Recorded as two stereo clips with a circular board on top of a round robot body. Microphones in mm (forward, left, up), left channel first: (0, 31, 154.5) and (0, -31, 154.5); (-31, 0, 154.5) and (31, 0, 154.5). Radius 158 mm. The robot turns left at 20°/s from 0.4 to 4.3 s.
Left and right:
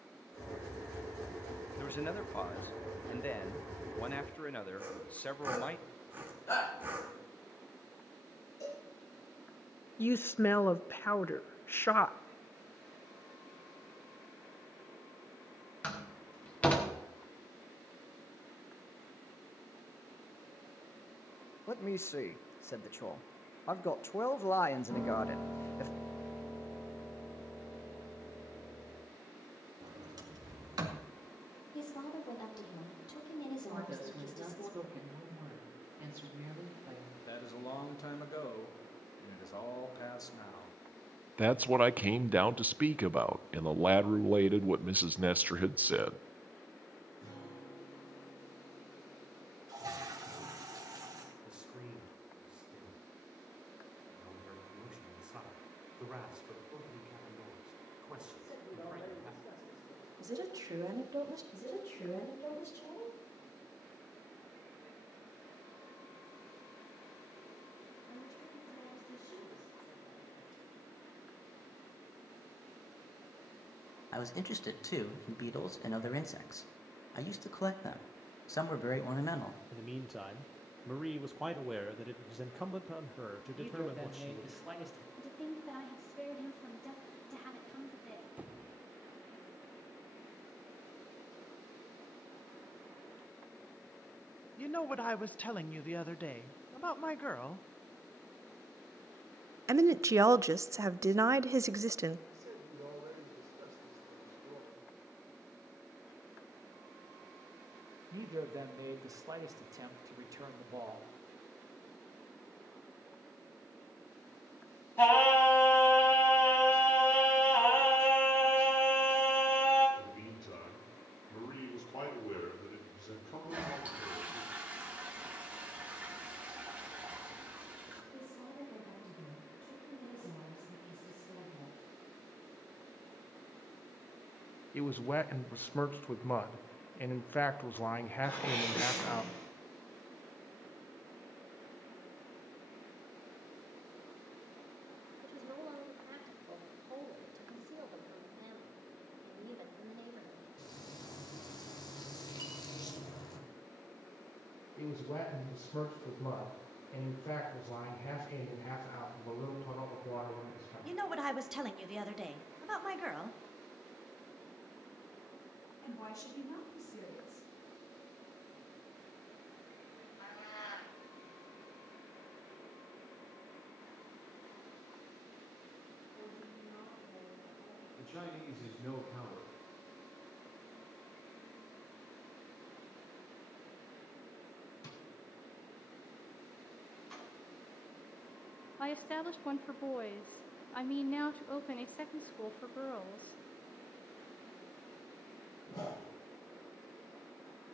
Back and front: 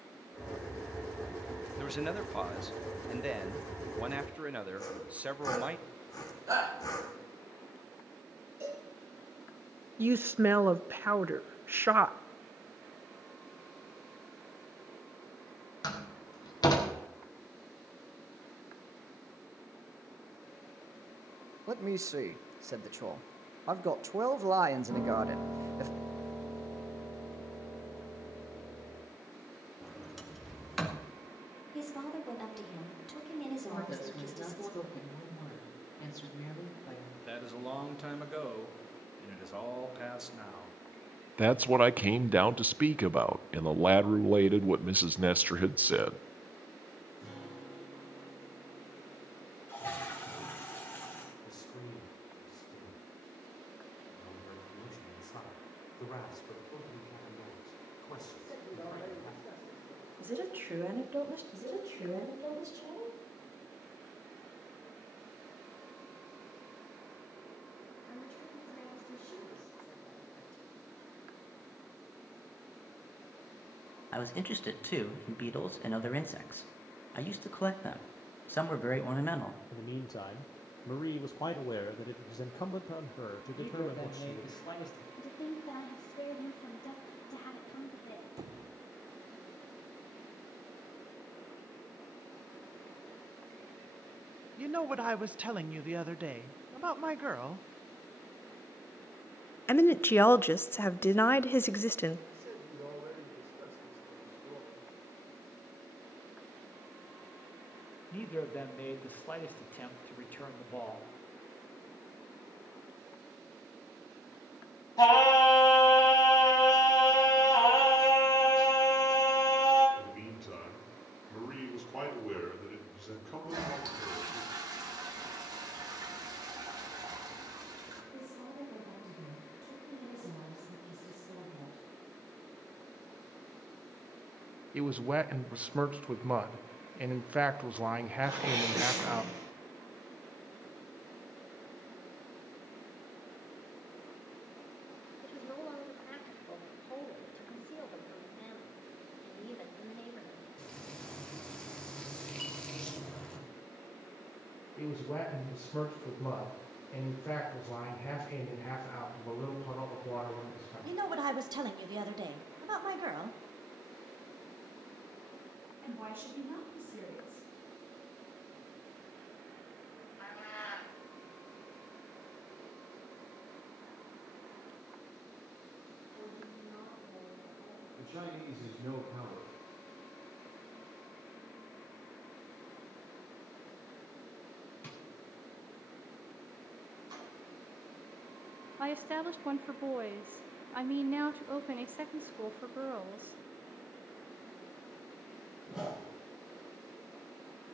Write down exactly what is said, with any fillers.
There was another pause, and then, one after another, several might. You smell of powder, shot. Let me see, said the troll. I've got twelve lions in a garden. If His father went up to him, took him in his arms, Marcus and has not spoken one word, answered merely by That is a long time ago, and it is all past now. That's what I came down to speak about, and the lad related what Missus Nestor had said. Is it a true anecdote, Miss Is it a true anecdote, Miss Channing? I was looking for Alistair's shoes, said Betty. I was interested, too, in beetles and other insects. I used to collect them. Some were very ornamental. In the meantime, Marie was quite aware that it was incumbent on her to determine what she would do. To think that I have spared him from death to have it come to this. You know what I was telling you the other day about my girl? Eminent geologists have denied his existence. Neither of them made the slightest attempt to return the ball. In the meantime, Marie was quite aware that it was incumbent on her. His father went up to him, took him in his arms, and kissed his forehead. It was wet and besmirched with mud, and in fact was lying half in and half out. It was no longer practical wholly to conceal them from the family, and even in the neighborhood. It was wet and besmirched with mud, and in fact was lying half in and half out of a little puddle of water when it was found. You know what I was telling you the other day about my girl? And why should you not be serious? Or do you not know at all? The Chinese is no coward. I established one for boys. I mean now to open a second school for girls.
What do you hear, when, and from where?
1.8 s a man speaking: 95° left, 0.9 m; by 5.8 s 45° left, 0.9 m
4.8 s sawing: 150° right, 2.5 m
6.5 s a shout: 40° left, 4 m
8.6 s a cowbell: 50° left, 9.5 m
10.0 s a woman speaking: 45° left, 0.6 m
15.8 s a door slam: 160° left, 2.5 m
21.7 s a man speaking: 40° left, 0.6 m
24.9 s a piano: 40° left, 8.5 m
29.8 s a sliding door: 90° right, 2 m
31.7 s a woman speaking: 90° left, 3 m
33.7 s a woman speaking: 140° right, 2 m
37.2 s a man speaking: 80° left, 1.7 m
41.4 s a man speaking: 45° right, 0.6 m
47.2 s a guitar: 80° left, 6 m
49.7 s a toilet flushing: 120° right, 1.9 m
51.4 s a man speaking: 165° right, 2.5 m
58.3 s a man speaking: 125° left, 4.5 m
60.2 s a woman speaking: 60° right, 2 m
61.5 s a woman speaking: 40° left, 8.5 m
68.1 s a woman speaking: 110° left, 6.5 m
74.1 s a man speaking: 120° left, 1.1 m
79.7 s a man speaking: 175° right, 0.7 m
83.5 s a man speaking: straight behind, 2.0 m
85.2 s a woman speaking: 170° left, 2 m
88.4 s a squeak: 20° right, 0.6 m
94.6 s a woman speaking: 50° left, 0.7 m
99.7 s a woman speaking: 125° right, 0.5 m
102.3 s a man speaking: 55° right, 3.5 m
108.1 s a man speaking: 120° right, 1.7 m
115.0 s singing: 150° left, 3 m
120.0 s a man speaking: 90° left, 4 m
123.5 s a toilet flushing: 20° right, 2.5 m
128.1 s a woman speaking: 20° left, 5 m
134.7 s a man speaking: 55° left, 1.0 m
138.2 s a sneeze: 25° left, 3 m
145.2 s a woman speaking: 110° right, 3 m
150.6 s frying: 105° left, 1.9 m
152.4 s a clink: 90° right, 3.5 m
154.8 s a man speaking: 115° left, 4 m
160.8 s a woman speaking: 5° right, 1.5 m
165.8 s a woman speaking: 60° left, 7.5 m
170.2 s a cat meowing: 120° left, 1.3 m
176.2 s a woman speaking: 60° left, 9.5 m
178.0 s a man speaking: 10° left, 2.5 m
184.8 s tapping: 120° left, 4.5 m
187.1 s a splash: 5° left, 4.5 m
188.8 s a woman speaking: 40° left, 0.8 m
195.7 s a whoosh: 80° left, 7 m